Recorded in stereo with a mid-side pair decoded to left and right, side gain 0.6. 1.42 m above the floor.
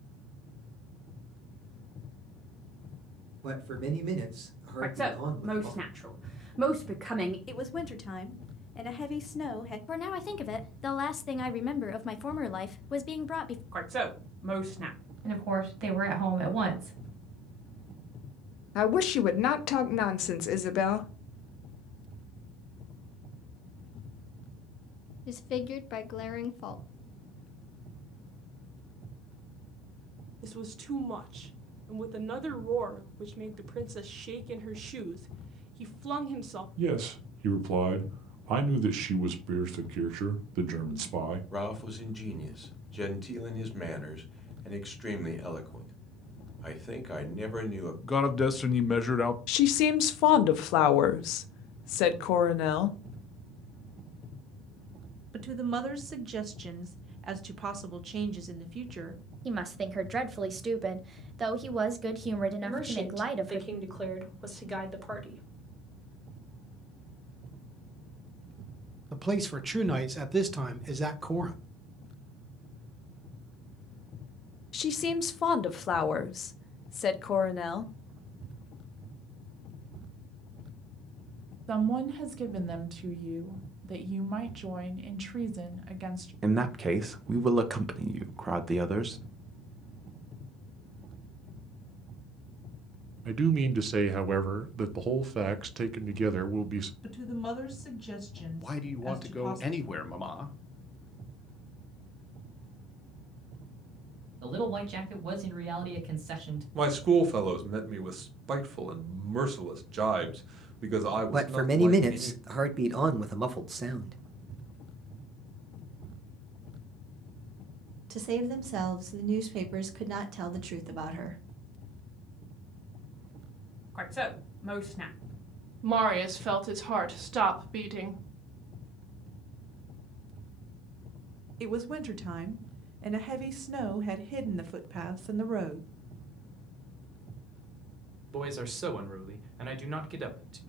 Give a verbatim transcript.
What, for many minutes, right, so, most natural, most becoming. It was wintertime, and a heavy snow had... For now I think of it, the last thing I remember of my former life was being brought before... Quite so, most natural. And of course, they were at home at once. I wish you would not talk nonsense, Isabel. Disfigured by glaring fault. This was too much. And with another roar, which made the princess shake in her shoes, he flung himself... Yes, he replied. I knew that she was Bierstkircher, the German spy. Ralph was ingenious, genteel in his manners, and extremely eloquent. I think I never knew a... God of Destiny measured out... She seems fond of flowers, said Coronel. But to the mother's suggestions as to possible changes in the future... He must think her dreadfully stupid, though he was good-humored enough Merchant, to make light of her. The king declared, was to guide the party. The place for true knights at this time is at Corinth. She seems fond of flowers, said Coronel. Someone has given them to you, that you might join in treason against you. In that case, we will accompany you, cried the others. I do mean to say, however, that the whole facts taken together will be... But to the mother's suggestions... Why do you want to, to go possible... anywhere, Mama? The little white jacket was in reality a concession. My schoolfellows met me with spiteful and merciless jibes, because I was... But for many minutes, the heart beat on with a muffled sound. To save themselves, the newspapers could not tell the truth about her. Quite so, most now. Marius felt his heart stop beating. It was wintertime, and a heavy snow had hidden the footpaths and the road. Boys are so unruly, and I do not get up to...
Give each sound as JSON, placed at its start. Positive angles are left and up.
{"t": 3.4, "sound": "a man speaking", "azimuth_deg": -65, "distance_m": 1.3}
{"t": 4.8, "sound": "a woman speaking", "azimuth_deg": -20, "distance_m": 0.6}
{"t": 7.5, "sound": "a woman speaking", "azimuth_deg": 25, "distance_m": 0.9}
{"t": 9.9, "sound": "a woman speaking", "azimuth_deg": 40, "distance_m": 0.5}
{"t": 13.7, "sound": "a woman speaking", "azimuth_deg": -50, "distance_m": 1.3}
{"t": 15.2, "sound": "a woman speaking", "azimuth_deg": -65, "distance_m": 1.6}
{"t": 18.8, "sound": "a woman speaking", "azimuth_deg": 65, "distance_m": 0.6}
{"t": 25.3, "sound": "a woman speaking", "azimuth_deg": 55, "distance_m": 0.6}
{"t": 30.4, "sound": "a woman speaking", "azimuth_deg": -55, "distance_m": 0.5}
{"t": 36.8, "sound": "a man speaking", "azimuth_deg": -70, "distance_m": 0.7}
{"t": 41.5, "sound": "a man speaking", "azimuth_deg": 5, "distance_m": 1.2}
{"t": 48.0, "sound": "a man speaking", "azimuth_deg": 20, "distance_m": 0.6}
{"t": 49.5, "sound": "a woman speaking", "azimuth_deg": 70, "distance_m": 0.5}
{"t": 55.3, "sound": "a woman speaking", "azimuth_deg": -45, "distance_m": 0.8}
{"t": 59.5, "sound": "a woman speaking", "azimuth_deg": -35, "distance_m": 0.7}
{"t": 62.6, "sound": "a woman speaking", "azimuth_deg": -20, "distance_m": 1.3}
{"t": 69.1, "sound": "a man speaking", "azimuth_deg": -20, "distance_m": 0.7}
{"t": 74.7, "sound": "a woman speaking", "azimuth_deg": 40, "distance_m": 0.6}
{"t": 81.7, "sound": "a woman speaking", "azimuth_deg": -45, "distance_m": 0.9}
{"t": 86.4, "sound": "a man speaking", "azimuth_deg": -30, "distance_m": 0.6}
{"t": 93.2, "sound": "a man speaking", "azimuth_deg": -45, "distance_m": 0.6}
{"t": 97.0, "sound": "a woman speaking", "azimuth_deg": 0, "distance_m": 1.7}
{"t": 98.6, "sound": "a man speaking", "azimuth_deg": 20, "distance_m": 0.8}
{"t": 104.4, "sound": "a man speaking", "azimuth_deg": -70, "distance_m": 1.6}
{"t": 106.8, "sound": "a man speaking", "azimuth_deg": -50, "distance_m": 0.8}
{"t": 111.3, "sound": "a man speaking", "azimuth_deg": -35, "distance_m": 0.7}
{"t": 118.1, "sound": "a woman speaking", "azimuth_deg": -65, "distance_m": 0.8}
{"t": 124.0, "sound": "a woman speaking", "azimuth_deg": 0, "distance_m": 1.6}
{"t": 125.8, "sound": "a woman speaking", "azimuth_deg": -50, "distance_m": 1.0}
{"t": 131.6, "sound": "a woman speaking", "azimuth_deg": -50, "distance_m": 0.7}
{"t": 138.3, "sound": "a man speaking", "azimuth_deg": -40, "distance_m": 1.2}